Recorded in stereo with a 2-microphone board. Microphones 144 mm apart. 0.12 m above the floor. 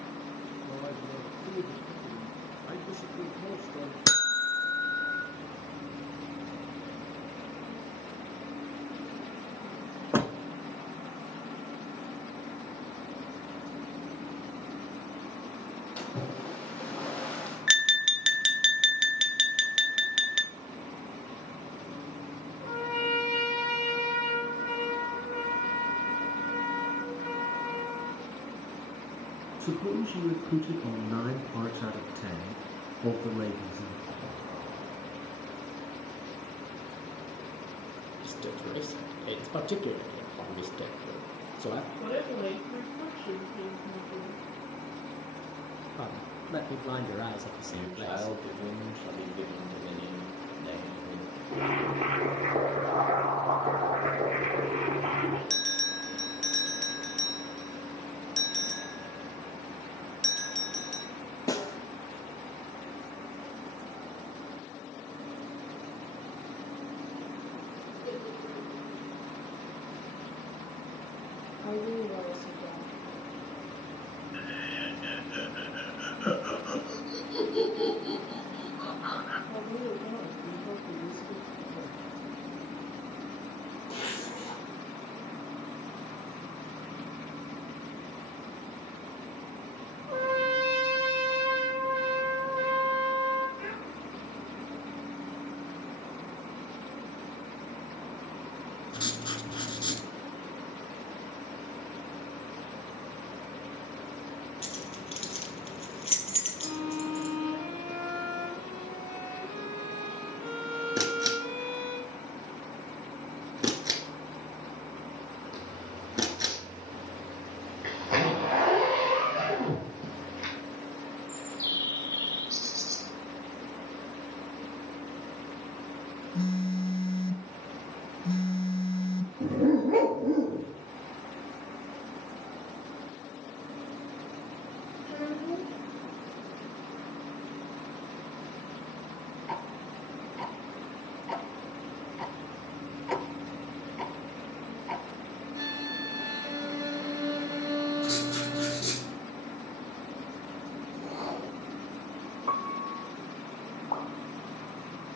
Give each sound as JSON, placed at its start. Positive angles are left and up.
{"t": 0.7, "sound": "a man speaking", "side_deg": 20, "distance_m": 1.4}
{"t": 4.1, "sound": "a buzzer", "side_deg": 25, "distance_m": 0.7}
{"t": 10.1, "sound": "a door slam", "side_deg": -15, "distance_m": 1.0}
{"t": 16.0, "sound": "a splash", "side_deg": 10, "distance_m": 2.5}
{"t": 17.7, "sound": "tapping", "side_deg": -5, "distance_m": 0.7}
{"t": 22.6, "sound": "a trumpet", "side_deg": -80, "distance_m": 6.0}
{"t": 29.6, "sound": "a man speaking", "side_deg": -15, "distance_m": 1.5}
{"t": 34.1, "sound": "an explosion", "side_deg": -50, "distance_m": 3.0}
{"t": 38.2, "sound": "a man speaking", "side_deg": 40, "distance_m": 1.5}
{"t": 42.0, "sound": "a woman speaking", "side_deg": 60, "distance_m": 3.5}
{"t": 46.0, "sound": "a man speaking", "side_deg": 30, "distance_m": 1.4}
{"t": 47.7, "sound": "a man speaking", "side_deg": -40, "distance_m": 3.0}
{"t": 51.5, "sound": "boiling", "side_deg": -55, "distance_m": 6.0}
{"t": 55.5, "sound": "a bell", "side_deg": 5, "distance_m": 1.4}
{"t": 61.5, "sound": "a snare drum", "side_deg": 25, "distance_m": 1.4}
{"t": 68.0, "sound": "a giggle", "side_deg": 75, "distance_m": 3.0}
{"t": 71.6, "sound": "a woman speaking", "side_deg": 40, "distance_m": 2.0}
{"t": 74.3, "sound": "laughter", "side_deg": 5, "distance_m": 1.3}
{"t": 79.5, "sound": "a woman speaking", "side_deg": 35, "distance_m": 2.5}
{"t": 83.9, "sound": "a zipper", "side_deg": 40, "distance_m": 5.0}
{"t": 90.1, "sound": "a trumpet", "side_deg": -45, "distance_m": 3.0}
{"t": 93.6, "sound": "a child speaking", "side_deg": -75, "distance_m": 7.0}
{"t": 98.9, "sound": "writing", "side_deg": 35, "distance_m": 1.0}
{"t": 104.6, "sound": "keys jangling", "side_deg": 45, "distance_m": 2.0}
{"t": 106.6, "sound": "a violin", "side_deg": -70, "distance_m": 7.0}
{"t": 111.0, "sound": "a camera shutter", "side_deg": -25, "distance_m": 2.5}
{"t": 115.5, "sound": "a zipper", "side_deg": -75, "distance_m": 4.5}
{"t": 121.3, "sound": "a bird", "side_deg": -20, "distance_m": 0.7}
{"t": 126.3, "sound": "a phone buzzing", "side_deg": 35, "distance_m": 0.6}
{"t": 129.4, "sound": "a dog barking", "side_deg": -80, "distance_m": 6.5}
{"t": 135.0, "sound": "a child speaking", "side_deg": 50, "distance_m": 1.8}
{"t": 139.5, "sound": "ticking", "side_deg": 0, "distance_m": 1.0}
{"t": 145.5, "sound": "a violin", "side_deg": -25, "distance_m": 0.7}
{"t": 148.0, "sound": "writing", "side_deg": 40, "distance_m": 5.0}
{"t": 150.9, "sound": "a whoosh", "side_deg": -50, "distance_m": 2.5}
{"t": 152.5, "sound": "a piano", "side_deg": -45, "distance_m": 1.4}
{"t": 153.9, "sound": "a pop", "side_deg": 80, "distance_m": 5.0}